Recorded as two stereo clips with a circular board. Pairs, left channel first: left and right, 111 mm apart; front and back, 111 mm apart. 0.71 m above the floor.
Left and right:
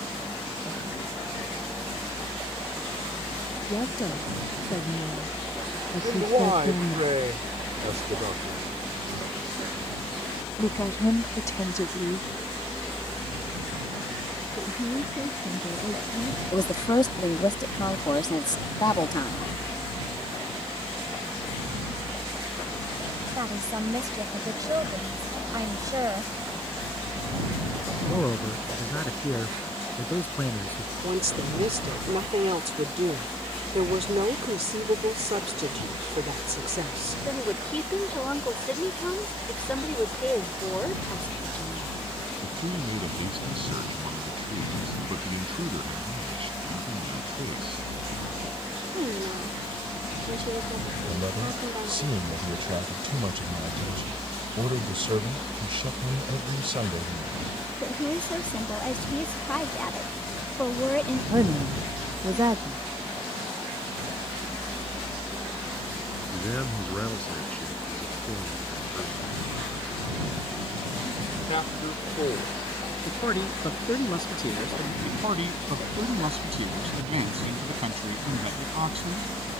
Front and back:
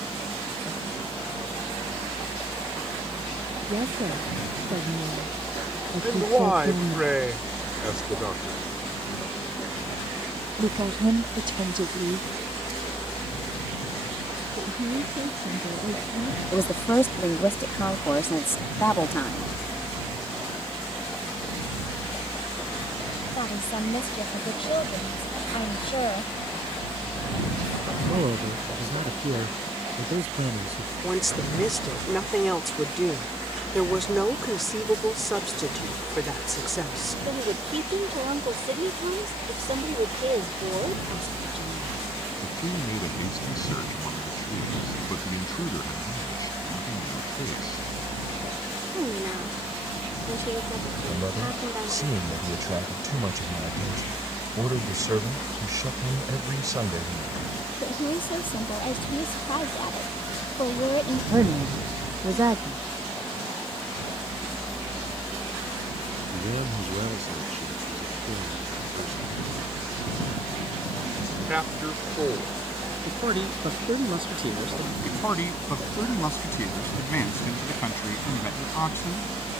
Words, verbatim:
Yes, sir, said Neil. And why, pray? asked the doctor. Look at him attentively. It was the first linguistic concourse since Babel time. That is some mischief of the children's, I'm sure. Moreover, it does not appear that those planners who... Once they missed it, nothing else would do. There was no conceivable substitute for that success. Then he would keep him till Uncle Sidney comes? If somebody would pay his board? The king made a hasty search among the tables, but the intruder had vanished, leaving no trace. Hey, now. The mother, seeing that he attracted too much of my attention, ordered the servant to shut him every Sunday morning. But who is so simple as to be surprised at it? For were it in her name was Agnes. The man who rattlesnake shoots is a king. Chapter four. The party of thirty musketeers, the party of thirty musketeers advanced into the country and met with oxen,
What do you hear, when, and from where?
3.7 s a woman speaking: 150° left; by 7.0 s 145° left
6.0 s a man speaking: 100° right
10.6 s a woman speaking: 145° left
14.6 s a woman speaking: 155° left
16.5 s a woman speaking: 60° left
23.4 s a woman speaking: 35° right
28.1 s a man speaking: 165° left
31.0 s a woman speaking: 90° right
37.2 s a woman speaking: 165° left
42.4 s a man speaking: 55° right
48.9 s a woman speaking: 120° right
51.1 s a man speaking: 125° right
57.8 s a woman speaking: 15° left
61.3 s a woman speaking: 130° right
66.3 s a man speaking: 170° left
71.5 s a man speaking: 100° left
73.0 s a man speaking: 140° left
75.0 s a man speaking: 70° right